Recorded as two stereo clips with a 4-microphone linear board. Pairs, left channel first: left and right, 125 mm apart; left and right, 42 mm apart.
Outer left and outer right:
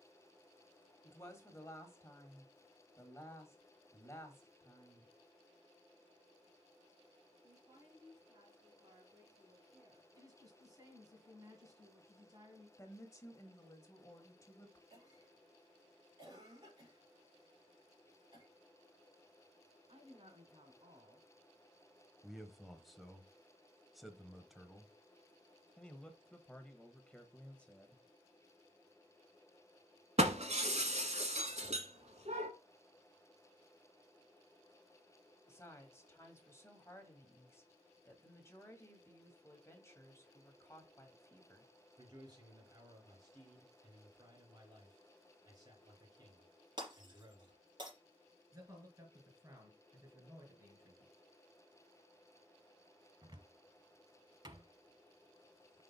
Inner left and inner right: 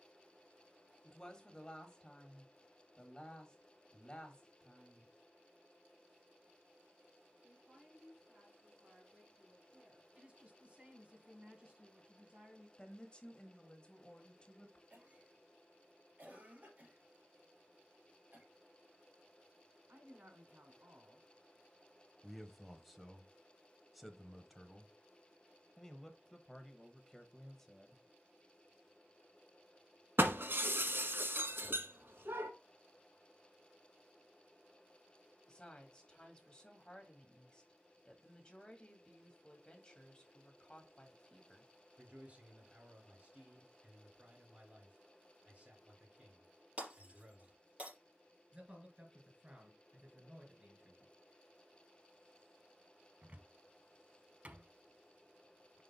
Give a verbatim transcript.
It was for the last time. The last, last time. It is just the same as if your majesty were to desire me. Then the two invalids were ordered to report. I do not recount all. We have thought so, said the mud turtle. And he looked the party over carefully and said, Besides, times were so hard in the East that the majority of the youthful adventurers who were caught by the fever, rejoicing in the power of my steed and in the pride of my life, I sat like a king and rode. Zeppa looked up with a frown, as if annoyed at the intrusion.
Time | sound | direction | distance
1.0 | a woman speaking | 25° left (ahead or behind) | 1.5 m
7.4 | a woman speaking | 40° right (ahead or behind) | 4 m
10.1 | a woman speaking | 30° right (ahead or behind) | 2.5 m
12.8 | a woman speaking | 25° left (ahead or behind) | 1.1 m
14.9 | a cough | 40° right (ahead or behind) | 4.5 m
19.9 | a man speaking | 60° right (ahead or behind) | 2 m
22.2 | a man speaking | centre (ahead or behind) | 1.0 m
25.8 | a man speaking | 10° left (ahead or behind) | 0.9 m
30.2 | breaking glass | 70° right (ahead or behind) | 1.1 m
35.5 | a woman speaking | 25° left (ahead or behind) | 1.7 m
42.0 | a man speaking | 30° right (ahead or behind) | 4 m
46.8 | breaking glass | 35° right (ahead or behind) | 3.5 m
48.5 | a man speaking | 25° right (ahead or behind) | 4 m
53.2 | a cupboard door | 40° right (ahead or behind) | 0.7 m